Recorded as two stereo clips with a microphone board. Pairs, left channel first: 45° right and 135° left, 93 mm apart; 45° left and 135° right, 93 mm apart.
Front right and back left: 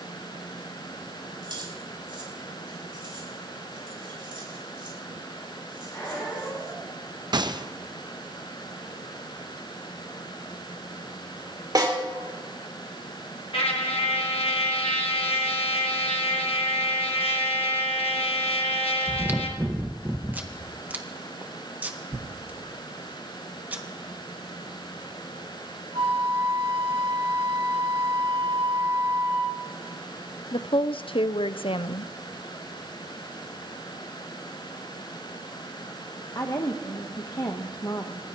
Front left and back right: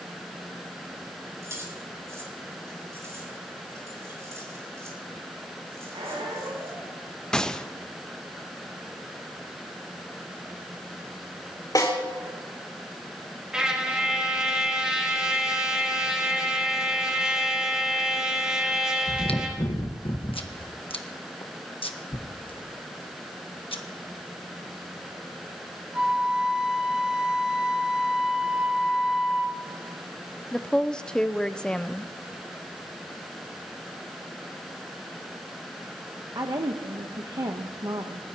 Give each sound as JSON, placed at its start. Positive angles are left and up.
{"t": 1.4, "sound": "keys jangling", "azimuth_deg": 165, "distance_m": 6.5}
{"t": 5.9, "sound": "a squeak", "azimuth_deg": -110, "distance_m": 7.5}
{"t": 7.3, "sound": "a gunshot", "azimuth_deg": 125, "distance_m": 0.7}
{"t": 11.8, "sound": "a snare drum", "azimuth_deg": 95, "distance_m": 5.0}
{"t": 13.5, "sound": "a trumpet", "azimuth_deg": -55, "distance_m": 1.7}
{"t": 19.1, "sound": "chewing", "azimuth_deg": 65, "distance_m": 1.3}
{"t": 25.9, "sound": "a flute", "azimuth_deg": 145, "distance_m": 1.4}
{"t": 30.5, "sound": "a woman speaking", "azimuth_deg": -35, "distance_m": 0.5}
{"t": 36.4, "sound": "a woman speaking", "azimuth_deg": -95, "distance_m": 1.0}